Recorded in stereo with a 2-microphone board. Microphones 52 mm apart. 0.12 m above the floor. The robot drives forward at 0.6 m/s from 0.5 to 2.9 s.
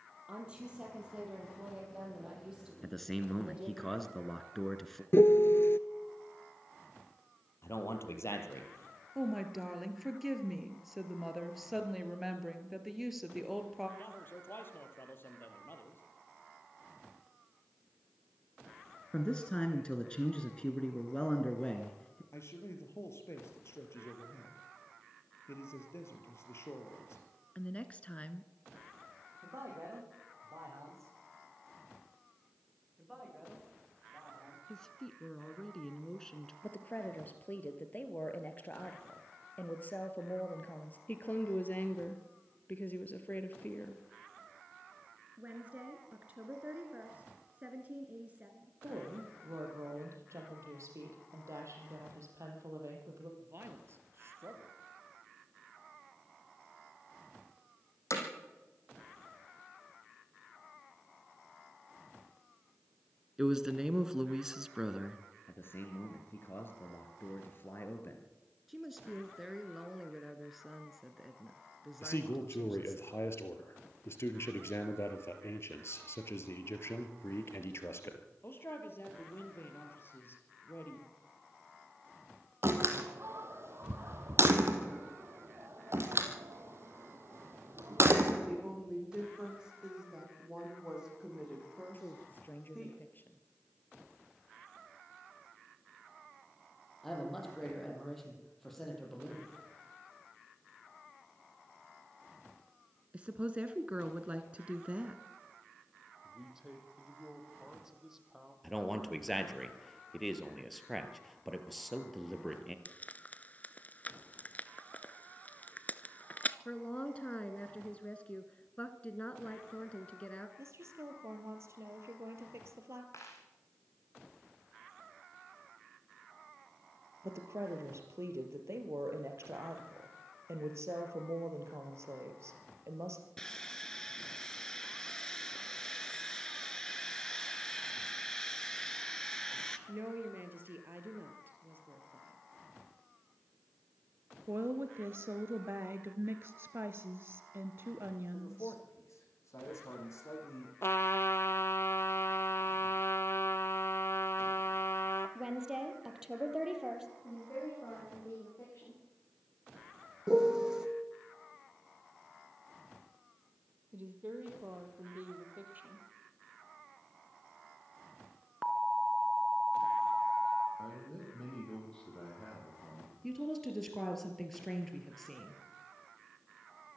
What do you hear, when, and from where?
0.3 s a woman speaking: 20° right (ahead or behind), 4 m; by 3.8 s 15° right (ahead or behind), 5.5 m
2.8 s a man speaking: 5° left (ahead or behind), 1.4 m
5.1 s a piano: 50° left (ahead or behind), 0.6 m
7.6 s a man speaking: 60° left (ahead or behind), 3 m
9.2 s a woman speaking: 5° right (ahead or behind), 2.5 m
14.0 s a man speaking: 45° left (ahead or behind), 3 m
19.1 s a man speaking: 20° left (ahead or behind), 1.3 m
22.3 s a man speaking: 60° left (ahead or behind), 3.5 m
27.6 s a woman speaking: 25° left (ahead or behind), 1.1 m
29.4 s a man speaking: 70° right (ahead or behind), 6.5 m
33.0 s a man speaking: 10° right (ahead or behind), 8.5 m
34.7 s a woman speaking: 15° left (ahead or behind), 1.1 m
36.6 s a woman speaking: 35° left (ahead or behind), 2 m
41.1 s a woman speaking: 35° left (ahead or behind), 2.0 m
45.4 s a woman speaking: 30° right (ahead or behind), 1.9 m
48.8 s a woman speaking: 65° right (ahead or behind), 5 m
53.4 s a man speaking: 50° right (ahead or behind), 2.5 m
58.1 s hammering: 65° left (ahead or behind), 4.5 m
63.4 s a man speaking: 10° right (ahead or behind), 1.2 m
65.5 s a man speaking: 45° left (ahead or behind), 2.5 m
68.7 s a woman speaking: 5° right (ahead or behind), 1.2 m
72.0 s a man speaking: 55° left (ahead or behind), 2.5 m
78.4 s a man speaking: 45° left (ahead or behind), 3.5 m
82.6 s a door slam: 55° right (ahead or behind), 2.5 m
88.4 s a woman speaking: 15° right (ahead or behind), 6.5 m
91.9 s a woman speaking: 40° left (ahead or behind), 2.5 m
97.0 s a man speaking: 5° left (ahead or behind), 4.5 m
103.1 s a woman speaking: 25° right (ahead or behind), 1.2 m
106.2 s a man speaking: 10° right (ahead or behind), 4.5 m
108.6 s a man speaking: centre (ahead or behind), 2.5 m
112.8 s frying: 35° left (ahead or behind), 0.6 m
116.7 s a woman speaking: 25° left (ahead or behind), 1.2 m
120.6 s a woman speaking: 60° right (ahead or behind), 2.5 m
123.1 s a dropped coin: 70° left (ahead or behind), 4 m
127.2 s a woman speaking: 60° right (ahead or behind), 3 m
133.4 s sawing: 15° left (ahead or behind), 1.1 m
139.9 s a woman speaking: 45° right (ahead or behind), 2 m
144.5 s a woman speaking: 50° right (ahead or behind), 1.6 m
148.3 s a man speaking: 65° left (ahead or behind), 5.5 m
150.8 s a trumpet: 55° left (ahead or behind), 0.9 m
155.3 s a woman speaking: 10° right (ahead or behind), 3.5 m
157.2 s a woman speaking: 40° left (ahead or behind), 9 m
160.3 s a piano: 15° right (ahead or behind), 2.5 m
163.9 s a woman speaking: 35° right (ahead or behind), 2.5 m
168.6 s an alarm: 10° left (ahead or behind), 1.1 m
170.8 s a man speaking: 15° left (ahead or behind), 4.5 m
173.2 s a woman speaking: 5° left (ahead or behind), 3 m